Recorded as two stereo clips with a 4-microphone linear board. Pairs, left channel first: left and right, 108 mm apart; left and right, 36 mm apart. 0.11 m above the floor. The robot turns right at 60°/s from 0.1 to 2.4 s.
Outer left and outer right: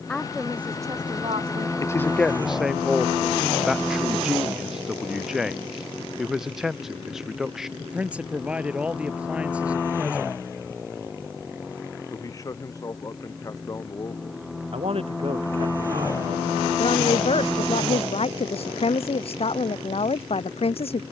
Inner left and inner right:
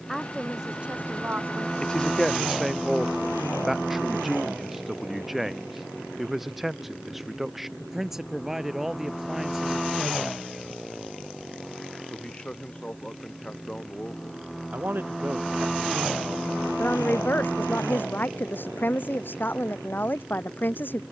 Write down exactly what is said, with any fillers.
After his successful loss, It is again the same author, natural genius W. James, who has attempted this reduction. The prince had provided all the appliances of pleasure. So he shut himself up and cast down the law. I wanted to go. But on the reverse, was not his right to the supremacy of Scotland acknowledged by the princes who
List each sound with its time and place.
0.1 s a woman speaking: 165° left; by 1.7 s 95° right
1.8 s a man speaking: 30° left (ahead or behind); by 7.7 s 5° right (ahead or behind)
7.8 s a man speaking: 10° right (ahead or behind)
12.1 s a man speaking: 30° left (ahead or behind)
14.7 s a man speaking: 65° right (ahead or behind)
16.8 s a woman speaking: 65° left (ahead or behind)